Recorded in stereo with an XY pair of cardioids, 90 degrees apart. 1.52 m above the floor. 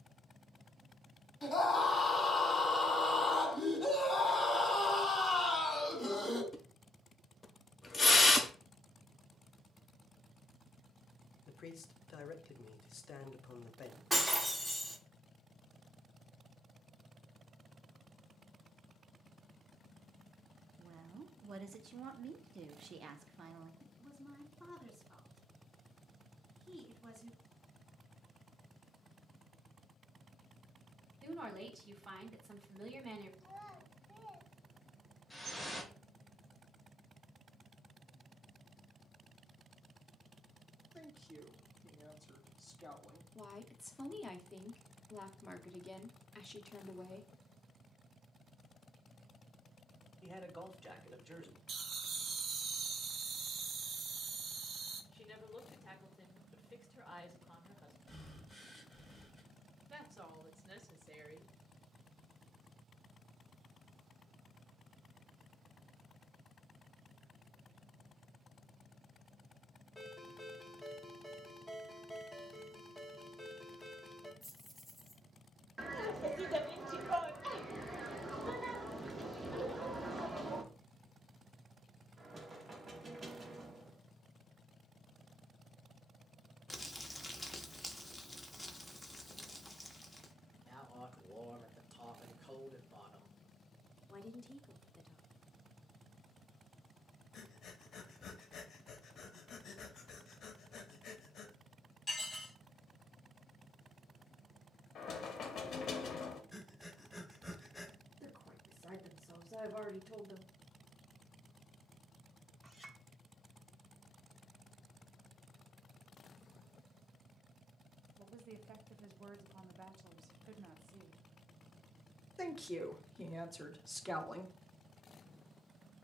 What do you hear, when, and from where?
1.4 s a scream: 15° right, 3 m
6.5 s a splash: 30° left, 1.3 m
11.5 s a man speaking: 60° left, 0.8 m
14.1 s breaking glass: 15° right, 2 m
20.8 s a woman speaking: 60° right, 0.8 m
23.8 s a woman speaking: 15° right, 2.5 m
31.2 s a woman speaking: 30° right, 1.7 m
33.4 s a child speaking: 15° left, 2.5 m
35.3 s dripping: straight ahead, 1.6 m
40.9 s a woman speaking: 15° left, 2 m
43.4 s a woman speaking: 15° left, 0.9 m
50.2 s a man speaking: 5° right, 2.5 m
51.7 s laughter: 65° right, 0.8 m
55.1 s a woman speaking: 30° left, 1.9 m
58.1 s breathing: 5° left, 2 m
59.9 s a woman speaking: 20° right, 1.2 m
70.0 s a ringtone: straight ahead, 1.5 m
74.4 s keys jangling: 20° left, 2.5 m
75.8 s laughter: 25° right, 1.2 m
82.2 s knocking: 30° right, 1.0 m
86.7 s crumpling: 5° left, 0.9 m
90.7 s a man speaking: 15° right, 1.2 m
94.1 s a woman speaking: 30° left, 0.9 m
97.3 s breathing: 65° left, 0.8 m
102.1 s dishes clattering: 15° left, 2 m
105.0 s knocking: 65° left, 0.8 m
106.5 s breathing: 10° left, 1.1 m
108.2 s a woman speaking: 20° right, 1.5 m
112.6 s a clink: 25° right, 1.5 m
118.2 s a woman speaking: 60° right, 0.8 m
122.4 s a woman speaking: straight ahead, 1.0 m